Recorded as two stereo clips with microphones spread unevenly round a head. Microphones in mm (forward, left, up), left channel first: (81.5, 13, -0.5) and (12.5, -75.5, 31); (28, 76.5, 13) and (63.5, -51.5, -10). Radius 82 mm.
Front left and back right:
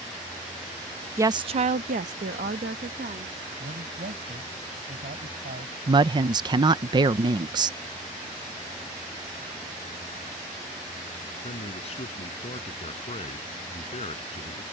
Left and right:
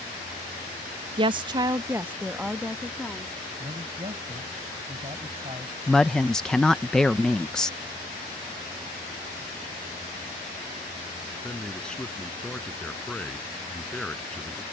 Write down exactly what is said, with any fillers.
Yes, child, yes, there are darker clouds. Mud hens cannot bear minks. Then they will swiftly charge at their prey and bear it to the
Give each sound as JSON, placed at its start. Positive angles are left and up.
{"t": 1.2, "sound": "a woman speaking", "azimuth_deg": -50}
{"t": 3.6, "sound": "a man speaking", "azimuth_deg": -140}
{"t": 5.9, "sound": "a woman speaking", "azimuth_deg": -150}
{"t": 11.4, "sound": "a man speaking", "azimuth_deg": 25}